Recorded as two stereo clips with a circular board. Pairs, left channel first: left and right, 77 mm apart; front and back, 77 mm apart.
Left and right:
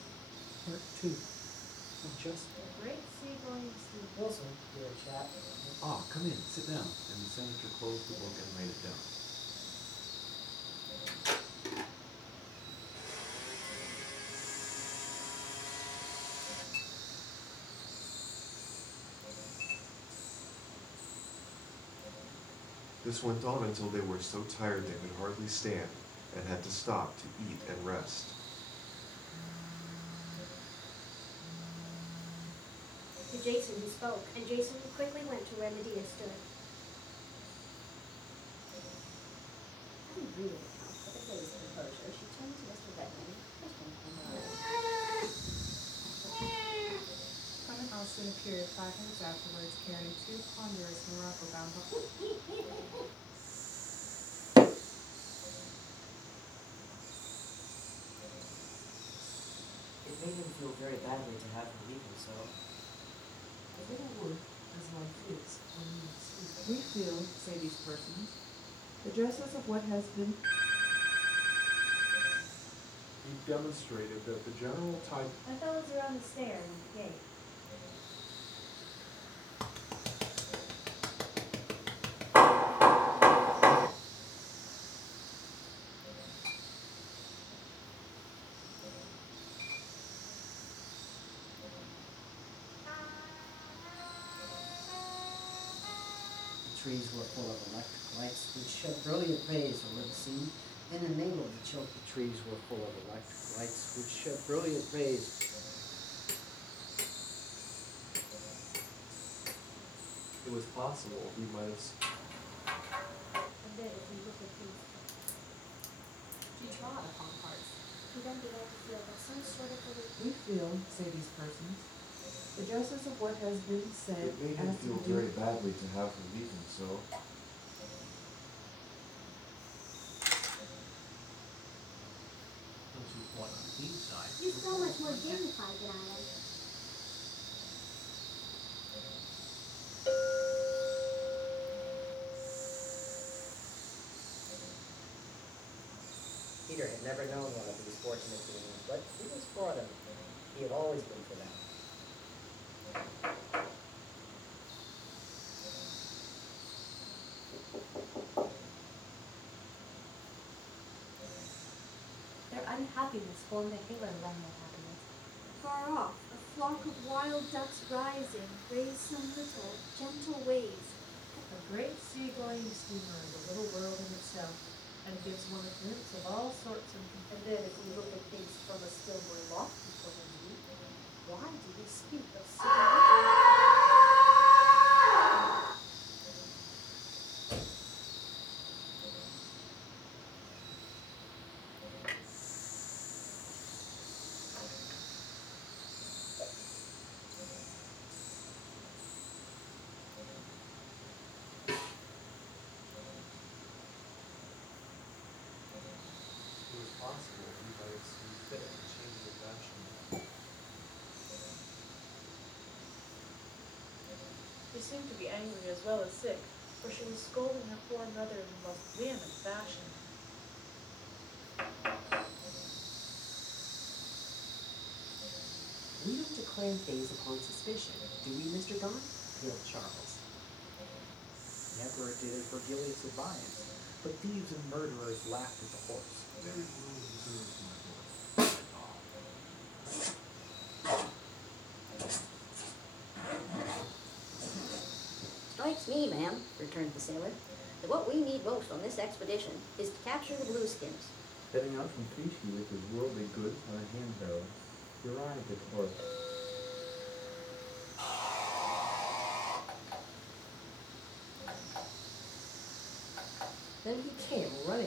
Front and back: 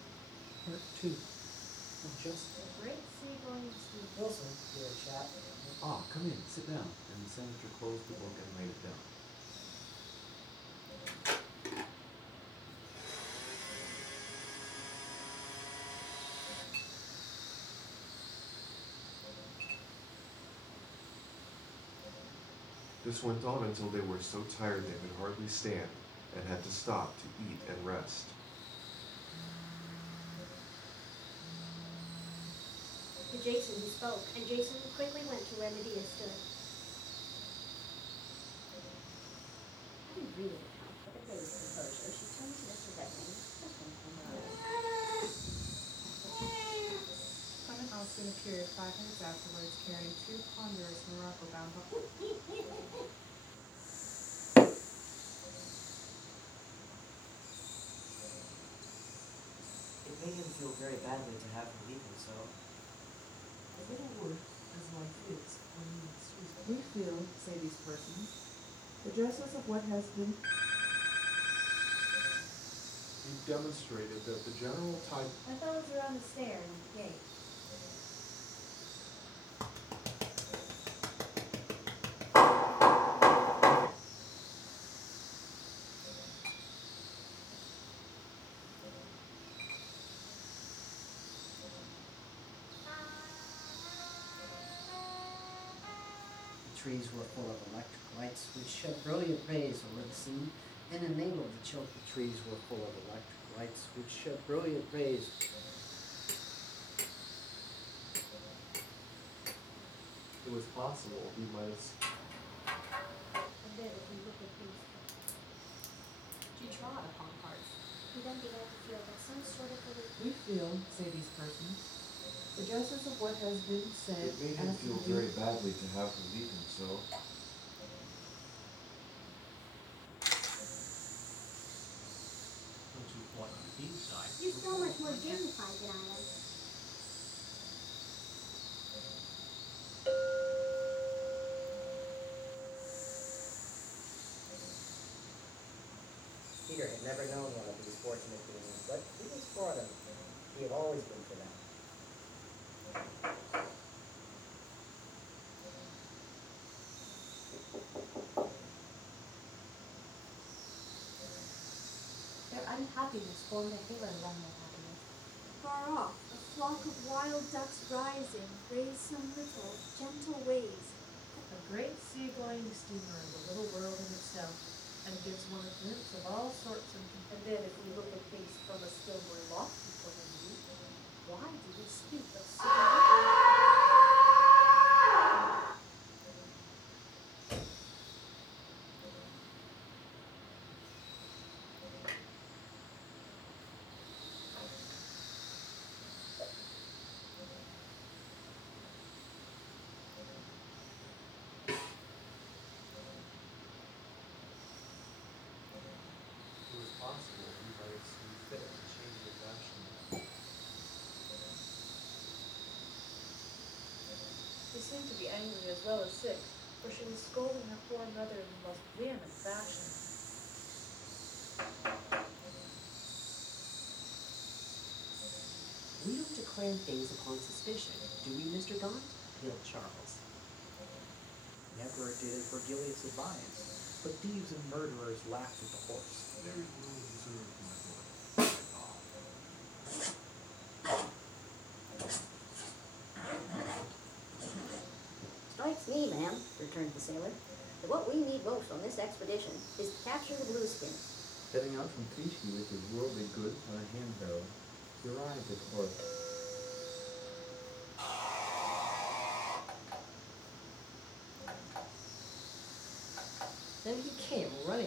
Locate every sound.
0.7 s a man speaking: 125° right, 1.0 m; by 2.5 s 15° left, 1.0 m
2.6 s a woman speaking: 140° right, 1.1 m
4.2 s a man speaking: 85° left, 2.5 m
5.8 s a man speaking: 25° left, 1.9 m
11.1 s tape being pulled: 55° left, 1.3 m
12.8 s a blender: 45° left, 3 m
16.7 s a clink: 65° left, 2.5 m
23.0 s a man speaking: 150° right, 1.1 m
29.3 s a phone buzzing: 55° left, 2 m
33.3 s a woman speaking: 125° right, 1.2 m
40.1 s a woman speaking: 75° left, 1.8 m
44.2 s a cat meowing: 170° right, 1.1 m
47.6 s a woman speaking: 65° left, 1.2 m
51.9 s laughter: 55° left, 2.5 m
54.6 s hammering: 70° right, 0.5 m
60.0 s a man speaking: 80° left, 3 m
63.7 s a woman speaking: 55° left, 3.5 m
66.7 s a woman speaking: 170° left, 1.1 m
70.4 s a phone ringing: 60° left, 3.5 m
73.2 s a man speaking: 75° left, 1.6 m
75.5 s a woman speaking: 45° left, 2 m
79.6 s a clap: 170° left, 1.0 m
82.3 s hammering: 35° right, 0.7 m
86.4 s a clink: 70° left, 2.5 m
92.8 s a trumpet: 55° left, 3.5 m
96.7 s a man speaking: 85° right, 1.5 m
102.0 s a man speaking: 45° right, 0.9 m
105.4 s hammering: 55° left, 1.8 m
110.4 s a man speaking: 170° right, 1.0 m
112.0 s scissors: 35° right, 1.3 m
113.6 s a woman speaking: 125° left, 0.9 m
115.1 s a crack: 115° left, 1.0 m
116.6 s a woman speaking: 115° right, 1.0 m
118.1 s a woman speaking: 70° left, 2 m
120.2 s a woman speaking: 125° right, 1.4 m
124.2 s a man speaking: 85° left, 1.2 m
127.1 s dripping: 85° left, 2.5 m
130.2 s a camera shutter: 40° right, 0.8 m
132.9 s a man speaking: 90° right, 1.6 m
134.4 s a woman speaking: 60° left, 3.5 m
140.1 s a clink: 105° left, 1.5 m
146.7 s a man speaking: 170° right, 1.7 m
152.9 s knocking: 35° left, 1.6 m
157.5 s knocking: 105° left, 1.3 m
162.5 s a woman speaking: 175° left, 1.7 m
165.6 s a woman speaking: 35° left, 1.1 m
171.5 s a woman speaking: 85° left, 2.5 m
177.3 s a woman speaking: 75° left, 2.5 m
182.6 s a scream: 45° left, 3.5 m
187.5 s a door slam: 85° right, 1.4 m
192.0 s a clunk: 160° left, 0.9 m
196.4 s a pop: 55° left, 3 m
201.7 s a snare drum: 60° left, 3 m
206.7 s a man speaking: 60° left, 2 m
210.1 s dishes clattering: 50° left, 2.5 m
214.7 s a woman speaking: 160° right, 2.0 m
221.6 s knocking: 165° right, 1.1 m
226.0 s a woman speaking: 80° left, 1.5 m
231.7 s a man speaking: 70° left, 0.9 m
236.4 s a man speaking: 80° left, 1.3 m
238.4 s a snare drum: 55° left, 2.5 m
239.8 s a zipper: 80° left, 3 m
245.5 s a woman speaking: 10° left, 1.1 m
251.5 s a man speaking: 90° left, 1.1 m
256.0 s a clink: 120° right, 1.0 m
258.0 s sawing: 45° left, 2.5 m
259.7 s an alarm clock: 60° left, 2.5 m
263.9 s a man speaking: 105° left, 1.0 m